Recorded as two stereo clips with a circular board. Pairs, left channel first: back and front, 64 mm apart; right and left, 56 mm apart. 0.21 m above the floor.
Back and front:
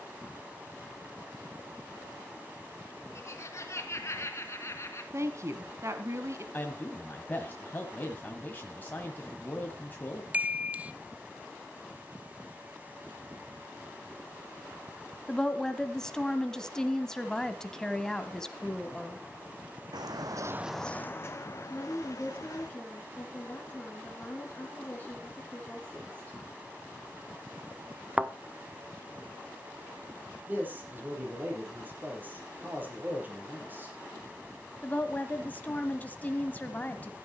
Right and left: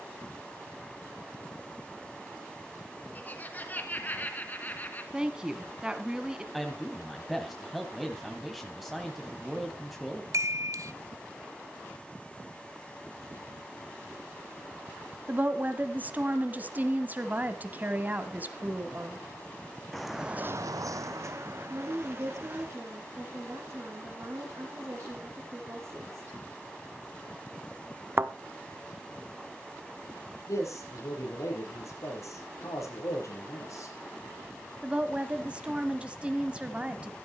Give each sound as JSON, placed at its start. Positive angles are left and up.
{"t": 3.1, "sound": "laughter", "azimuth_deg": -145, "distance_m": 2.5}
{"t": 5.1, "sound": "a woman speaking", "azimuth_deg": 20, "distance_m": 1.4}
{"t": 6.5, "sound": "a man speaking", "azimuth_deg": 180, "distance_m": 1.5}
{"t": 10.3, "sound": "a chime", "azimuth_deg": 65, "distance_m": 0.6}
{"t": 15.3, "sound": "a woman speaking", "azimuth_deg": 105, "distance_m": 1.3}
{"t": 19.9, "sound": "footsteps", "azimuth_deg": 0, "distance_m": 1.0}
{"t": 21.7, "sound": "a woman speaking", "azimuth_deg": 120, "distance_m": 2.5}
{"t": 28.2, "sound": "a thud", "azimuth_deg": 65, "distance_m": 0.7}
{"t": 30.5, "sound": "a man speaking", "azimuth_deg": -60, "distance_m": 6.5}
{"t": 34.8, "sound": "a woman speaking", "azimuth_deg": 140, "distance_m": 1.2}